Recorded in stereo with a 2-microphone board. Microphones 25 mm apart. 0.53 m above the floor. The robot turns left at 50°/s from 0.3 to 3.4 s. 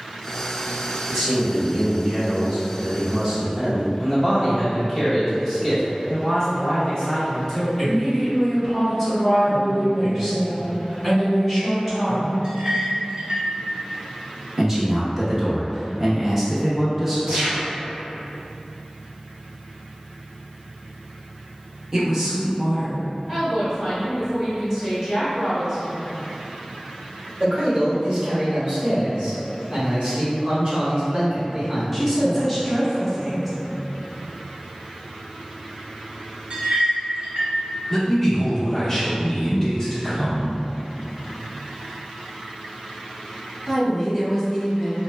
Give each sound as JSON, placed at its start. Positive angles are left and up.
{"t": 1.1, "sound": "a man speaking", "azimuth_deg": -10, "distance_m": 1.3}
{"t": 4.0, "sound": "a man speaking", "side_deg": -5, "distance_m": 1.1}
{"t": 6.1, "sound": "a man speaking", "side_deg": 20, "distance_m": 0.6}
{"t": 7.8, "sound": "a woman speaking", "side_deg": 5, "distance_m": 1.5}
{"t": 12.4, "sound": "a clink", "side_deg": -35, "distance_m": 0.9}
{"t": 14.6, "sound": "a man speaking", "side_deg": -20, "distance_m": 0.6}
{"t": 17.3, "sound": "a gunshot", "side_deg": -45, "distance_m": 1.7}
{"t": 21.9, "sound": "a woman speaking", "side_deg": -25, "distance_m": 0.7}
{"t": 23.3, "sound": "a woman speaking", "side_deg": -20, "distance_m": 1.3}
{"t": 27.4, "sound": "a man speaking", "side_deg": -45, "distance_m": 1.3}
{"t": 31.9, "sound": "a woman speaking", "side_deg": 5, "distance_m": 0.6}
{"t": 36.5, "sound": "a clink", "side_deg": -60, "distance_m": 1.4}
{"t": 37.9, "sound": "a man speaking", "side_deg": 20, "distance_m": 0.8}
{"t": 43.6, "sound": "a woman speaking", "side_deg": 0, "distance_m": 1.7}